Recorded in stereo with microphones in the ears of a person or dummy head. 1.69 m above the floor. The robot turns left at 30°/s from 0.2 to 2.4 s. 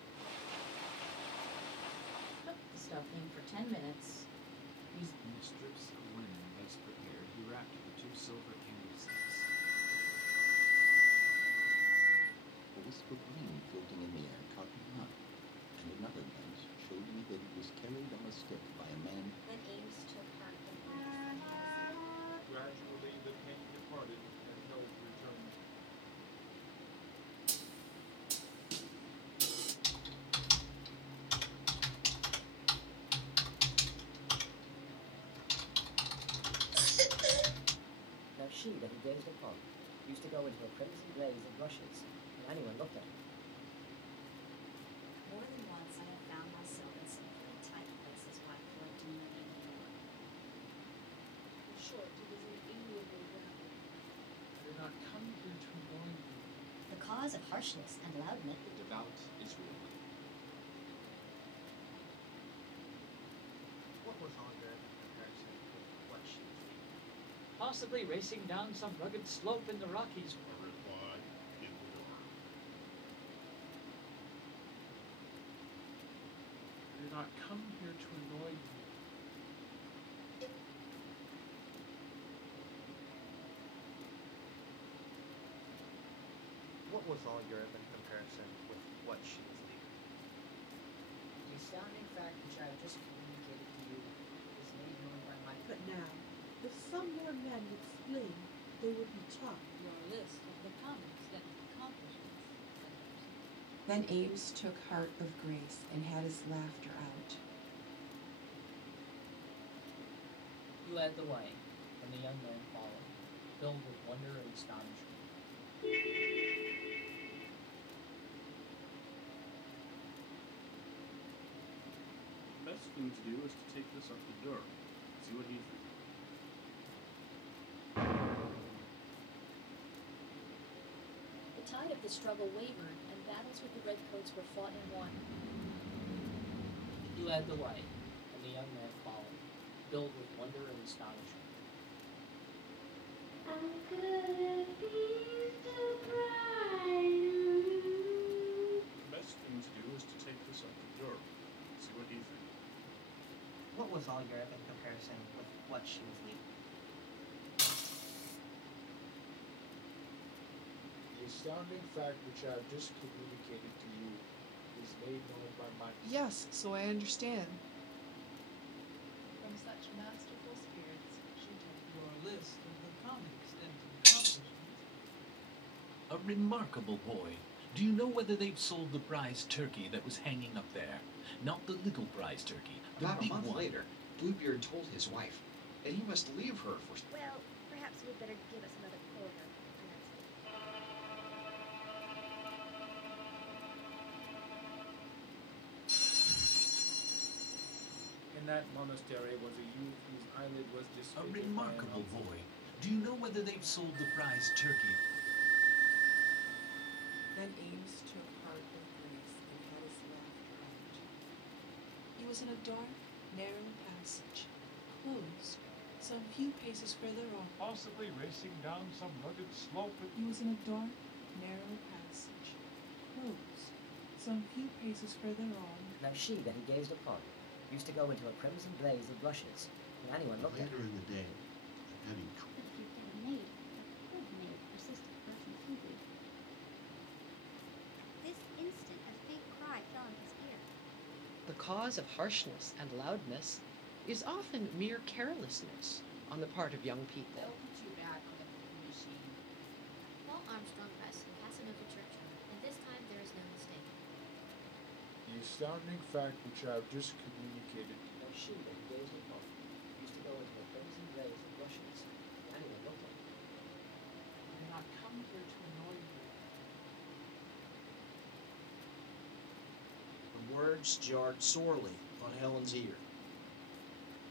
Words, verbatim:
Cook the stuffing for ten minutes. Using the strips of linen thus prepared, he wrapped the two silver candlesticks. A wisp of green floating in the air caught him up, and another glance showed me that it was carried on a stick by a man. Then Ames took heart and breathed. Gradually the pain departed and health returned. Now she that he gazed upon used to go into a crimson blaze of blushes when anyone looked at her. More than once I have found myself in some very tight places while collecting linen and yarn. In short, it is an amiable rabble. I did not come here to warn you. The cause of harshness and loudness. The devout Israelite. What was on there in comparison with what she was doing? Possibly racing down some rugged slope in the Rockies. A reply in the door. I did not come here to annoy you. What was all Europe in comparison with what she was leading? The astounding fact which I have just communicated to you is made known by my... But now, if some more men would explain, they would be taught. Your list of the comments that accomplishments. Then Ames took heart of grace and had his laughter out. He led the way, and the young men followed, filled with wonder and astonishment. The best thing to do is to take this up to Durham, see what he thinks. The tide of the struggle wavered, and battles with the redcoats were fought and won. He led the way, and the young men followed, filled with wonder and astonishment. I'm good at being surprised. The best thing to do is to take this up to Durham, see what he thinks. What was all Europe in comparison with what she was leading? The astounding fact which I have just communicated to you is made known by my... Yes, so I understand. From such masterful spirits, she took your list of the commonest and accomplishments. A remarkable boy. Do you know whether they've sold the prize turkey that was hanging up there? Not the little prize turkey, the About big one. About a month later, Bluebeard told his wife that he must leave her for... Well, perhaps we'd better give us another quarter. In that monastery was a youth whose eyelid was disfigured. A remarkable boy. Do you know whether they've sold the prize turkey? Then Ames took heart of grace and had his laughter out. He was in a dark, narrow passage, closed, some few paces further on. Possibly racing down some rugged slope. He was in a dark, narrow passage, closed, some few paces further on. Now she that he gazed upon used to go into a crimson blaze of blushes when anyone looked at her. Later in the day, having could you get a maid, a good maid, persisted person feebly. This instant a faint cry fell on his ear. The cause of harshness and loudness is often mere carelessness on the part of young people. They'll put you back on the machine. Paul Armstrong rests in Casanova Churchyard, and this time there is no mistake. The astounding fact which I have just communicated. No she that he gazed upon used to go into a crimson blaze of blushes when anyone looked at him. I did not come here to annoy you. The words jarred sorely on Helen's ear.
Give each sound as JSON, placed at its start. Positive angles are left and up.
{"t": 2.4, "sound": "a woman speaking", "side_deg": 0, "distance_m": 1.0}
{"t": 5.2, "sound": "a man speaking", "side_deg": 5, "distance_m": 1.1}
{"t": 9.1, "sound": "a flute", "side_deg": 45, "distance_m": 0.8}
{"t": 12.8, "sound": "a man speaking", "side_deg": 20, "distance_m": 0.7}
{"t": 19.5, "sound": "a woman speaking", "side_deg": 30, "distance_m": 2.5}
{"t": 20.9, "sound": "a flute", "side_deg": 15, "distance_m": 3.0}
{"t": 22.5, "sound": "a man speaking", "side_deg": 55, "distance_m": 2.5}
{"t": 27.5, "sound": "a snare drum", "side_deg": -40, "distance_m": 0.9}
{"t": 29.8, "sound": "typing on a keyboard", "side_deg": 30, "distance_m": 2.5}
{"t": 36.7, "sound": "a baby crying", "side_deg": -55, "distance_m": 1.1}
{"t": 38.4, "sound": "a man speaking", "side_deg": -30, "distance_m": 0.6}
{"t": 45.2, "sound": "a woman speaking", "side_deg": 40, "distance_m": 1.1}
{"t": 51.7, "sound": "a woman speaking", "side_deg": 20, "distance_m": 2.5}
{"t": 54.6, "sound": "a woman speaking", "side_deg": 20, "distance_m": 2.0}
{"t": 56.9, "sound": "a woman speaking", "side_deg": -30, "distance_m": 0.9}
{"t": 58.6, "sound": "a man speaking", "side_deg": -30, "distance_m": 1.0}
{"t": 64.0, "sound": "a man speaking", "side_deg": 30, "distance_m": 1.8}
{"t": 67.6, "sound": "a man speaking", "side_deg": 0, "distance_m": 1.5}
{"t": 70.5, "sound": "a man speaking", "side_deg": 40, "distance_m": 1.8}
{"t": 76.9, "sound": "a woman speaking", "side_deg": 0, "distance_m": 0.9}
{"t": 80.4, "sound": "a cowbell", "side_deg": 30, "distance_m": 1.1}
{"t": 86.9, "sound": "a man speaking", "side_deg": -60, "distance_m": 0.6}
{"t": 91.4, "sound": "a man speaking", "side_deg": 10, "distance_m": 3.0}
{"t": 95.7, "sound": "a woman speaking", "side_deg": 45, "distance_m": 2.0}
{"t": 99.8, "sound": "a woman speaking", "side_deg": -40, "distance_m": 1.1}
{"t": 103.9, "sound": "a woman speaking", "side_deg": -65, "distance_m": 0.8}
{"t": 110.8, "sound": "a man speaking", "side_deg": 35, "distance_m": 2.5}
{"t": 115.8, "sound": "a ringtone", "side_deg": 30, "distance_m": 1.0}
{"t": 122.5, "sound": "a man speaking", "side_deg": 15, "distance_m": 0.5}
{"t": 128.0, "sound": "an explosion", "side_deg": -15, "distance_m": 0.6}
{"t": 131.6, "sound": "a woman speaking", "side_deg": 30, "distance_m": 1.3}
{"t": 134.7, "sound": "a sliding door", "side_deg": 30, "distance_m": 1.9}
{"t": 137.2, "sound": "a man speaking", "side_deg": 25, "distance_m": 2.5}
{"t": 143.4, "sound": "singing", "side_deg": -5, "distance_m": 0.6}
{"t": 148.9, "sound": "a man speaking", "side_deg": 5, "distance_m": 1.9}
{"t": 153.7, "sound": "a man speaking", "side_deg": -55, "distance_m": 1.3}
{"t": 157.6, "sound": "dishes clattering", "side_deg": 30, "distance_m": 3.0}
{"t": 161.1, "sound": "a man speaking", "side_deg": -20, "distance_m": 1.3}
{"t": 166.0, "sound": "a woman speaking", "side_deg": -35, "distance_m": 0.6}
{"t": 169.4, "sound": "a woman speaking", "side_deg": 20, "distance_m": 2.5}
{"t": 171.9, "sound": "a woman speaking", "side_deg": 45, "distance_m": 3.0}
{"t": 174.0, "sound": "breaking glass", "side_deg": 0, "distance_m": 1.9}
{"t": 176.1, "sound": "a man speaking", "side_deg": -5, "distance_m": 0.9}
{"t": 183.0, "sound": "a man speaking", "side_deg": 30, "distance_m": 1.6}
{"t": 187.1, "sound": "a woman speaking", "side_deg": -15, "distance_m": 0.6}
{"t": 190.4, "sound": "a violin", "side_deg": 5, "distance_m": 1.2}
{"t": 195.9, "sound": "a bell", "side_deg": 20, "distance_m": 2.0}
{"t": 198.3, "sound": "a man speaking", "side_deg": -50, "distance_m": 0.7}
{"t": 201.2, "sound": "a man speaking", "side_deg": 75, "distance_m": 0.8}
{"t": 203.9, "sound": "a flute", "side_deg": -35, "distance_m": 1.0}
{"t": 207.3, "sound": "a woman speaking", "side_deg": 50, "distance_m": 0.8}
{"t": 212.2, "sound": "a woman speaking", "side_deg": 50, "distance_m": 1.0}
{"t": 217.6, "sound": "a man speaking", "side_deg": 5, "distance_m": 0.9}
{"t": 220.2, "sound": "a woman speaking", "side_deg": 15, "distance_m": 0.6}
{"t": 226.0, "sound": "a man speaking", "side_deg": 60, "distance_m": 0.7}
{"t": 230.4, "sound": "a man speaking", "side_deg": 60, "distance_m": 1.4}
{"t": 232.6, "sound": "a woman speaking", "side_deg": 45, "distance_m": 1.9}
{"t": 238.0, "sound": "a woman speaking", "side_deg": 85, "distance_m": 0.5}
{"t": 241.5, "sound": "a woman speaking", "side_deg": -15, "distance_m": 0.6}
{"t": 247.3, "sound": "a woman speaking", "side_deg": 15, "distance_m": 3.0}
{"t": 250.3, "sound": "a woman speaking", "side_deg": -55, "distance_m": 0.9}
{"t": 255.3, "sound": "a man speaking", "side_deg": -25, "distance_m": 0.8}
{"t": 258.2, "sound": "a man speaking", "side_deg": 30, "distance_m": 2.0}
{"t": 264.5, "sound": "a woman speaking", "side_deg": 50, "distance_m": 2.5}
{"t": 270.3, "sound": "a man speaking", "side_deg": 65, "distance_m": 0.9}